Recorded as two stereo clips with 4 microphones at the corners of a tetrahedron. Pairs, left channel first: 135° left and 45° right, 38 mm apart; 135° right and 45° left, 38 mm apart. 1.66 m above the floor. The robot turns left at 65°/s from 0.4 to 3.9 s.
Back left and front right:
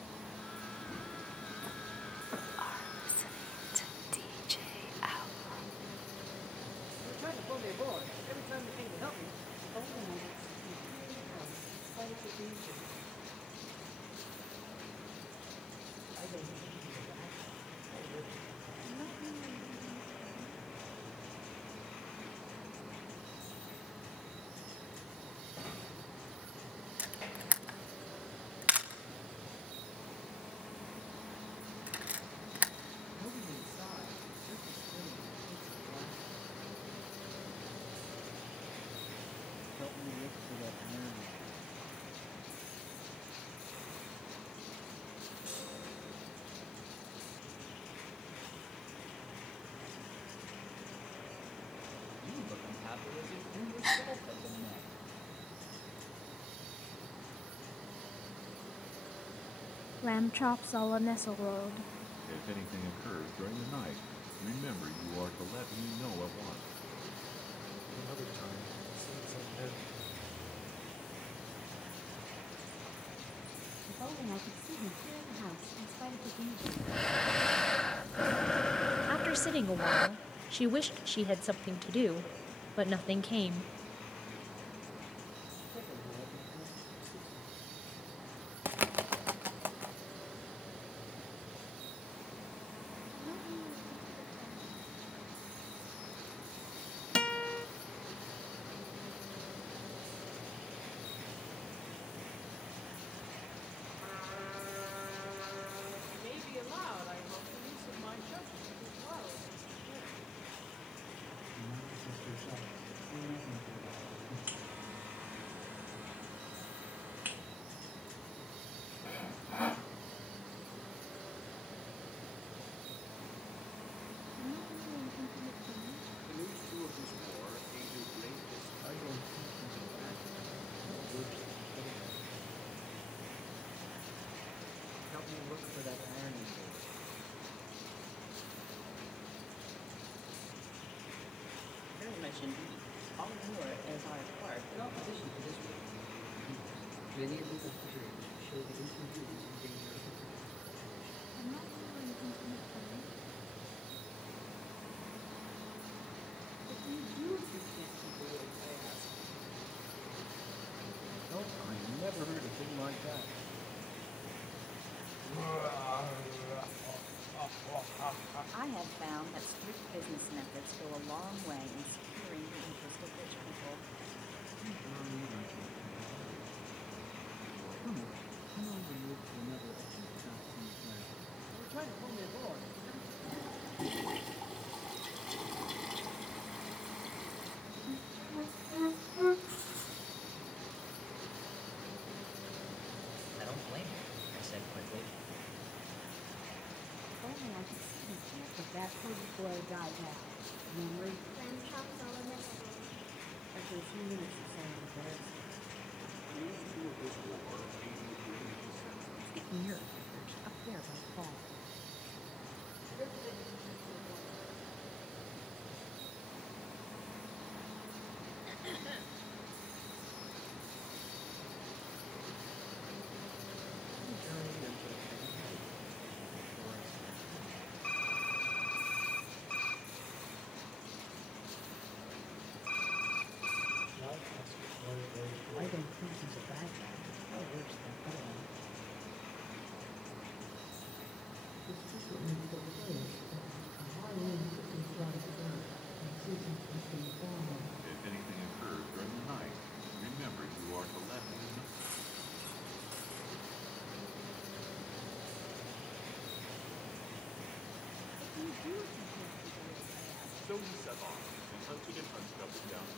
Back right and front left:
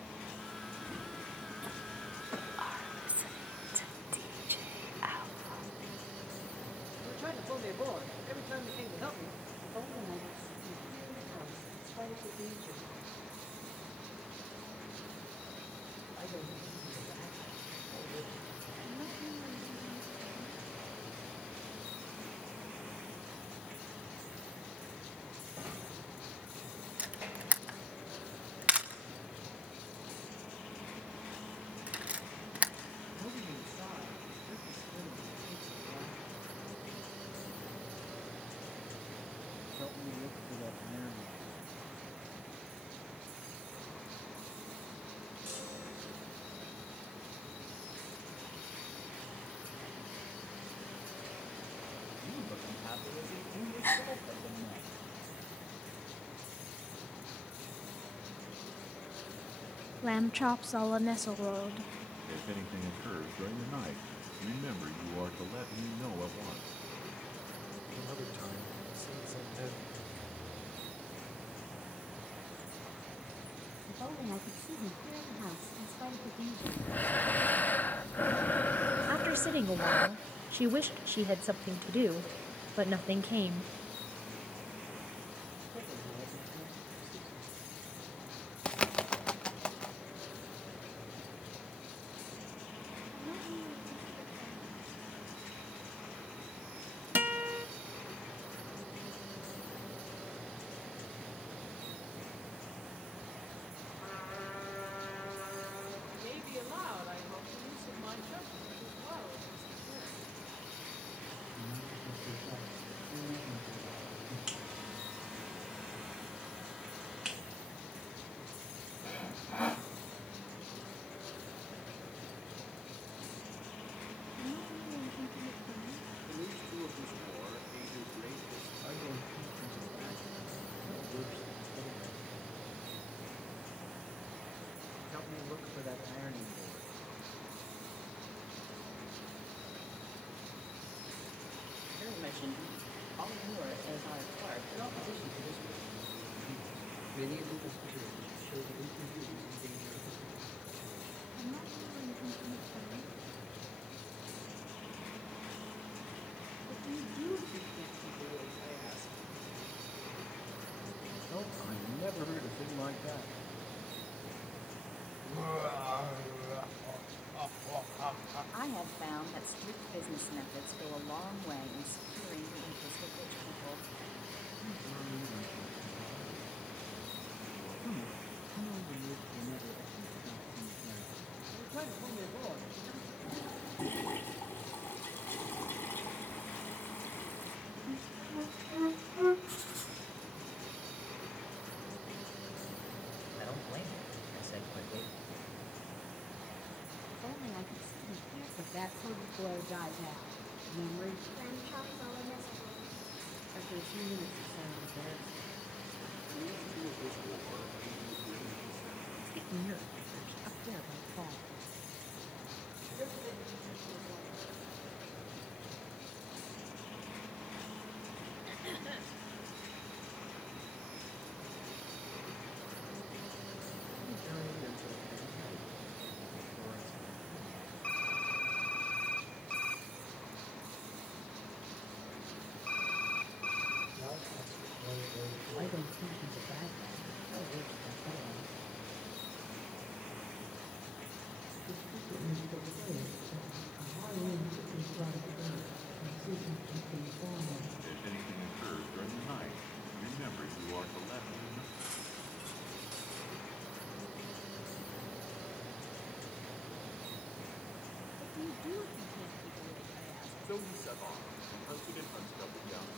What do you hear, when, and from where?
0.8 s footsteps: 135° left, 3.5 m; by 2.9 s 10° left, 6.5 m
2.6 s whispering: 125° left, 0.7 m; by 5.6 s 40° left, 0.7 m
7.0 s a man speaking: 15° right, 3 m
9.6 s a woman speaking: 30° left, 6.5 m
16.1 s a man speaking: 70° right, 6.5 m
18.8 s a woman speaking: 25° left, 9.5 m
25.5 s a drawer: 25° left, 5.5 m
27.0 s a camera shutter: 5° right, 1.4 m
33.1 s a woman speaking: 40° left, 3.5 m
39.8 s a man speaking: 110° left, 0.6 m
45.5 s a chime: 15° left, 6 m
52.2 s a man speaking: 115° right, 2 m
53.8 s a gasp: 135° right, 1.7 m
60.0 s a woman speaking: 130° left, 0.5 m
62.3 s a man speaking: 70° left, 0.9 m
67.9 s a man speaking: 80° left, 1.6 m
70.0 s keys jangling: 80° right, 4 m
73.9 s a woman speaking: 20° left, 1.7 m
76.6 s breathing: 155° right, 0.5 m
79.1 s a woman speaking: 45° left, 0.8 m
85.7 s a man speaking: 10° right, 4 m
88.7 s a bird: 70° right, 0.8 m
93.1 s a woman speaking: straight ahead, 2 m
97.2 s a guitar: 70° left, 0.9 m
104.0 s a trumpet: 60° right, 9.5 m
106.1 s a woman speaking: 35° left, 4.5 m
111.6 s a man speaking: 80° left, 4 m
114.5 s a buzzer: 25° right, 1.6 m
119.0 s sawing: 175° left, 1.0 m
124.4 s a woman speaking: 90° right, 1.7 m
126.3 s a man speaking: 45° left, 3 m
128.8 s a man speaking: 25° left, 2.5 m
135.1 s a man speaking: 15° right, 3 m
141.9 s a woman speaking: 45° left, 3 m
144.7 s a man speaking: 20° left, 7 m
151.4 s a woman speaking: 45° left, 2 m
156.7 s a woman speaking: 55° right, 3.5 m
161.3 s a man speaking: 100° right, 1.6 m
165.2 s laughter: 105° left, 1.3 m
168.5 s a woman speaking: 95° right, 1.3 m
174.6 s a man speaking: 120° right, 2.5 m
177.8 s a man speaking: 135° right, 1.8 m
181.5 s a man speaking: 95° right, 1.8 m
183.2 s a toilet flushing: 110° right, 3.5 m
187.9 s a flute: 15° left, 0.6 m
189.5 s writing: 50° right, 10 m
193.4 s a man speaking: 115° right, 1.9 m
197.1 s a woman speaking: 75° right, 1.5 m
198.6 s a woman speaking: 55° right, 1.8 m
201.3 s a woman speaking: 35° left, 7.5 m
203.5 s a woman speaking: 5° right, 3.5 m
206.3 s a man speaking: 25° left, 9.5 m
209.2 s a woman speaking: 5° left, 1.0 m
212.9 s a woman speaking: 10° left, 7.5 m
218.5 s throat clearing: 10° left, 1.5 m
224.0 s a man speaking: 35° left, 2.5 m
227.8 s typing on a keyboard: straight behind, 1.3 m
234.0 s a man speaking: 20° left, 5.5 m
235.6 s a man speaking: 15° left, 1.8 m
241.7 s a woman speaking: 5° right, 6 m
247.8 s a man speaking: 95° right, 2.5 m
251.7 s cutlery clinking: 35° right, 9 m
258.2 s a woman speaking: 35° right, 1.0 m
260.4 s a man speaking: 110° right, 1.9 m